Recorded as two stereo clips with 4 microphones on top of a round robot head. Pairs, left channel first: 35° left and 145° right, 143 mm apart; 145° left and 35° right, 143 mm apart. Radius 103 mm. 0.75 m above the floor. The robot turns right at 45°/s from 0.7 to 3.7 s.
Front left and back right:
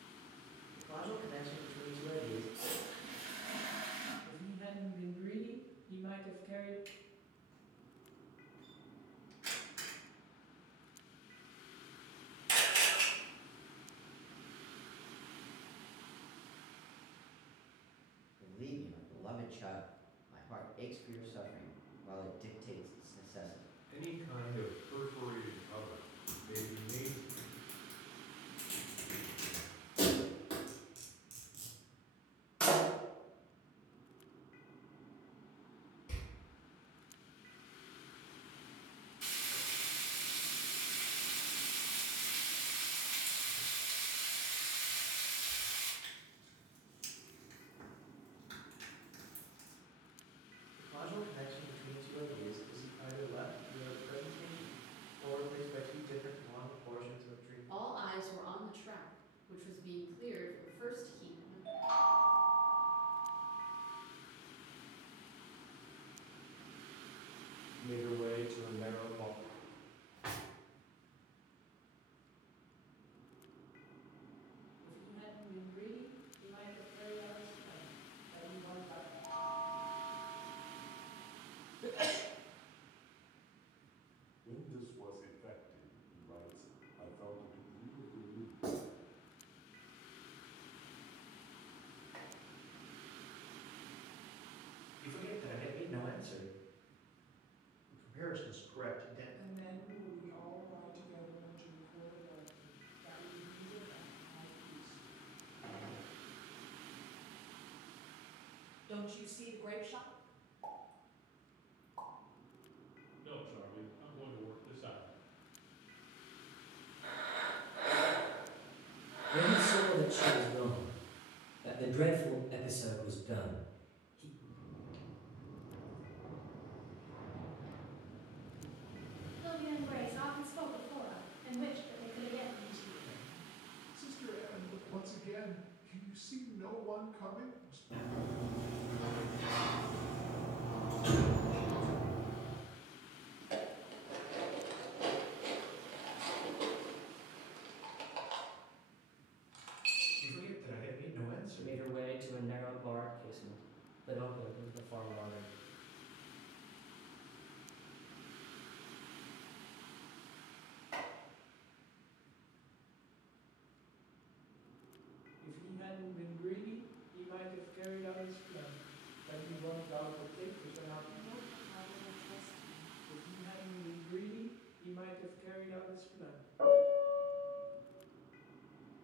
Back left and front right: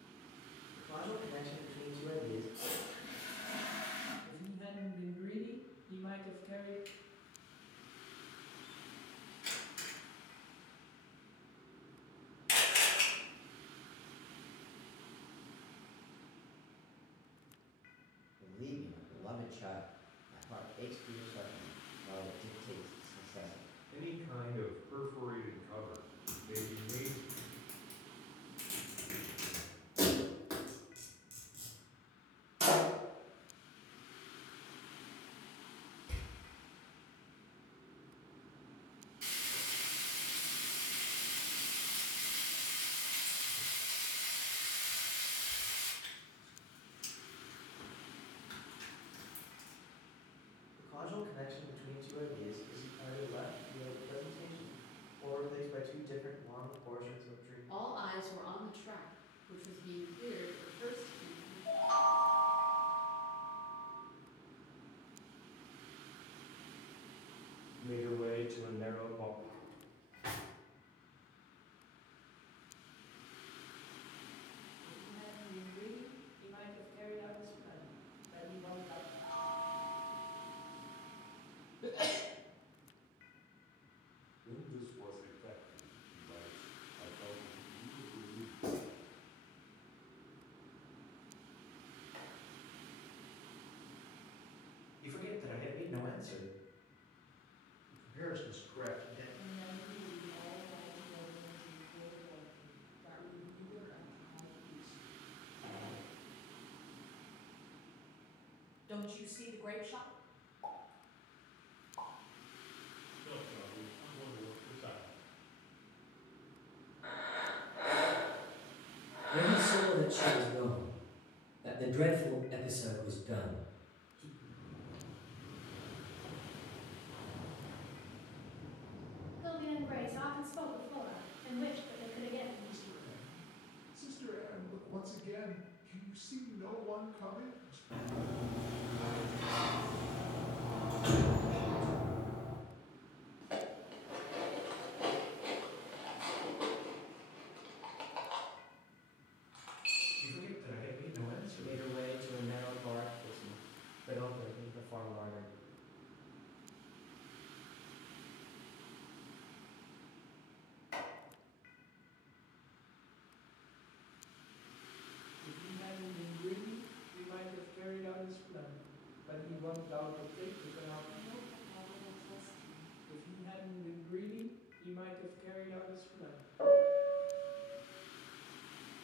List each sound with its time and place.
0.8 s a man speaking: 115° left, 0.9 m; by 2.4 s 170° right, 0.9 m
2.5 s a toilet flushing: 170° left, 1.7 m; by 4.1 s 140° right, 1.7 m
4.2 s a woman speaking: 150° right, 1.9 m
6.8 s a camera shutter: 145° left, 1.5 m
12.5 s a camera shutter: 150° left, 0.9 m
18.4 s a man speaking: 40° right, 0.7 m
23.9 s a man speaking: 5° left, 1.0 m
26.3 s tearing paper: 20° left, 1.1 m
30.7 s cutlery clinking: 90° right, 0.6 m
32.6 s a door slam: 45° right, 0.7 m
36.1 s a door slam: 15° left, 0.9 m
39.2 s frying: 55° right, 1.5 m
46.0 s tearing paper: 160° right, 1.6 m
50.8 s a man speaking: 145° right, 1.6 m
57.7 s a woman speaking: 170° right, 1.8 m
61.6 s a chime: 140° right, 1.9 m
67.8 s a man speaking: 95° right, 1.2 m
69.4 s a drawer: 65° right, 0.9 m
74.8 s a woman speaking: 140° right, 1.9 m
79.1 s a chime: 170° right, 1.6 m
81.8 s a sneeze: 170° left, 0.6 m
84.5 s a man speaking: 105° left, 1.1 m
88.6 s writing: 60° right, 1.4 m
92.1 s chopping: 65° right, 0.9 m
95.0 s a man speaking: 105° left, 1.1 m
97.9 s a man speaking: 175° right, 1.5 m
99.3 s a woman speaking: 155° right, 1.4 m
105.6 s a gunshot: 40° right, 0.7 m
108.9 s a woman speaking: 120° right, 0.9 m
110.6 s a pop: straight behind, 0.9 m
113.2 s a man speaking: 145° right, 0.7 m
117.0 s breathing: 140° right, 0.6 m
119.3 s a man speaking: 10° left, 1.3 m
124.3 s snoring: 85° left, 0.8 m
129.4 s a woman speaking: 140° right, 1.5 m
132.7 s a man speaking: 70° right, 1.9 m
137.9 s a sliding door: 45° left, 1.2 m
143.4 s dishes clattering: 115° right, 0.6 m
150.2 s a man speaking: 165° right, 1.8 m
151.6 s a man speaking: 105° right, 0.7 m
160.9 s chopping: 145° left, 1.0 m
165.4 s a woman speaking: 125° right, 1.4 m
171.1 s a woman speaking: 65° right, 1.9 m
173.1 s a woman speaking: 100° left, 1.0 m
176.6 s a piano: 150° right, 1.5 m